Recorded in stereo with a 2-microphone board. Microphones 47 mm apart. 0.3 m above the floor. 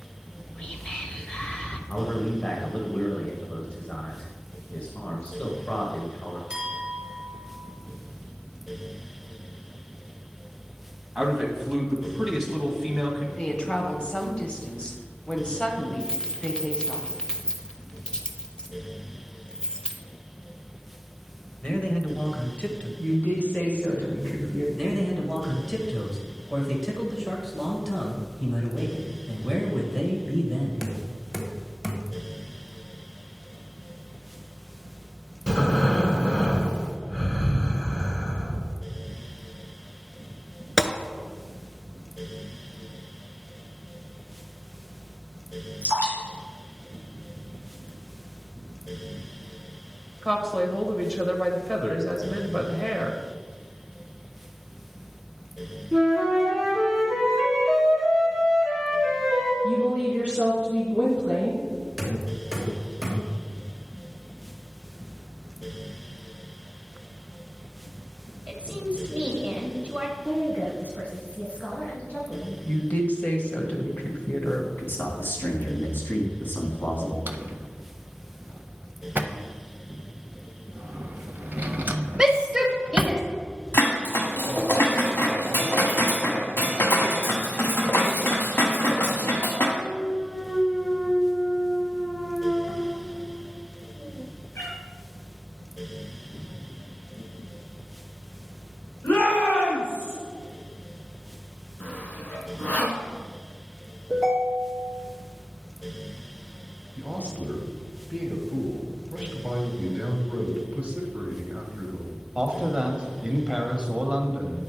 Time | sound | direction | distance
0.2 | whispering | 20° left (ahead or behind) | 1.0 m
1.9 | a man speaking | 25° left (ahead or behind) | 0.9 m
6.5 | a clink | 15° right (ahead or behind) | 3 m
11.2 | a man speaking | 5° right (ahead or behind) | 1.6 m
13.4 | a woman speaking | 20° left (ahead or behind) | 1.2 m
16.0 | keys jangling | 20° left (ahead or behind) | 0.9 m
21.6 | a man speaking | 30° left (ahead or behind) | 1.0 m
23.0 | a woman speaking | 50° left (ahead or behind) | 2.5 m
24.8 | a man speaking | 5° left (ahead or behind) | 1.4 m
30.8 | knocking | centre (ahead or behind) | 1.1 m
35.5 | breathing | 20° left (ahead or behind) | 0.9 m
40.8 | a gunshot | 15° left (ahead or behind) | 0.6 m
45.8 | dripping | 45° left (ahead or behind) | 3 m
50.2 | a woman speaking | 15° left (ahead or behind) | 1.1 m
55.9 | a flute | centre (ahead or behind) | 3 m
59.6 | a woman speaking | 30° right (ahead or behind) | 2.5 m
62.0 | knocking | 15° right (ahead or behind) | 3 m
68.5 | a woman speaking | 30° right (ahead or behind) | 1.7 m
70.2 | a woman speaking | 35° left (ahead or behind) | 3 m
72.7 | a woman speaking | 40° left (ahead or behind) | 1.2 m
74.8 | a man speaking | 65° left (ahead or behind) | 1.9 m
77.3 | a drawer | 50° right (ahead or behind) | 0.5 m
82.2 | a shout | 20° right (ahead or behind) | 1.0 m
83.7 | dishes clattering | 60° left (ahead or behind) | 1.5 m
89.8 | a clunk | centre (ahead or behind) | 0.5 m
94.5 | a cat meowing | 70° left (ahead or behind) | 2.5 m
99.0 | a shout | 70° left (ahead or behind) | 3.5 m
101.8 | sawing | 45° left (ahead or behind) | 1.1 m
104.1 | a ringtone | 5° right (ahead or behind) | 2.5 m
107.0 | a man speaking | 30° right (ahead or behind) | 1.5 m
112.3 | a man speaking | 25° right (ahead or behind) | 1.1 m